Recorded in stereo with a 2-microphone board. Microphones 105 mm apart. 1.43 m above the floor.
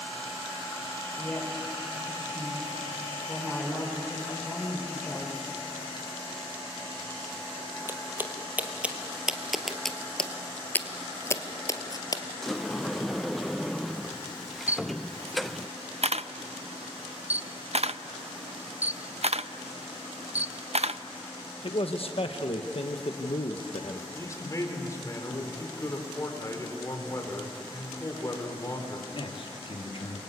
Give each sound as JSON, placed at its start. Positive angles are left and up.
{"t": 1.2, "sound": "a woman speaking", "side_deg": 5, "distance_m": 5.5}
{"t": 7.9, "sound": "footsteps", "side_deg": -20, "distance_m": 2.5}
{"t": 12.4, "sound": "a sliding door", "side_deg": 0, "distance_m": 0.5}
{"t": 14.7, "sound": "a camera shutter", "side_deg": -80, "distance_m": 0.5}
{"t": 21.6, "sound": "a man speaking", "side_deg": 65, "distance_m": 1.2}
{"t": 24.1, "sound": "a man speaking", "side_deg": 30, "distance_m": 4.0}
{"t": 29.1, "sound": "a man speaking", "side_deg": 60, "distance_m": 3.0}